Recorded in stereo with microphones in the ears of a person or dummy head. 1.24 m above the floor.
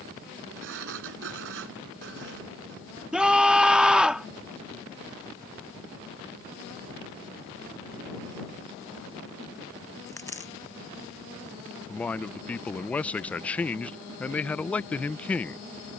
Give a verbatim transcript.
Ah! The mind of the people in Wessex had changed, and they had elected him king.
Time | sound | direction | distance
0.6 | a sliding door | 60° right (ahead or behind) | ?
3.1 | a scream | centre (ahead or behind) | ?
10.1 | a dropped coin | 20° left (ahead or behind) | ?
11.9 | a man speaking | 15° left (ahead or behind) | ?